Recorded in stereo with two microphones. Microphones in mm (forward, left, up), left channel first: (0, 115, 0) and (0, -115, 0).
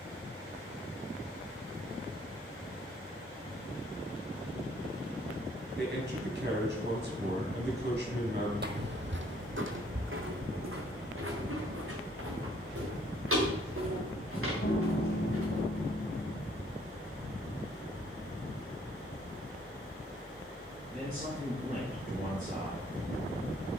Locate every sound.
5.8 s a man speaking: 50° right (ahead or behind), 5.5 m
8.6 s footsteps: 45° right (ahead or behind), 1.0 m; by 15.6 s 65° right (ahead or behind), 5.5 m
14.6 s a piano: 45° left (ahead or behind), 1.8 m
20.9 s a man speaking: 40° right (ahead or behind), 6.5 m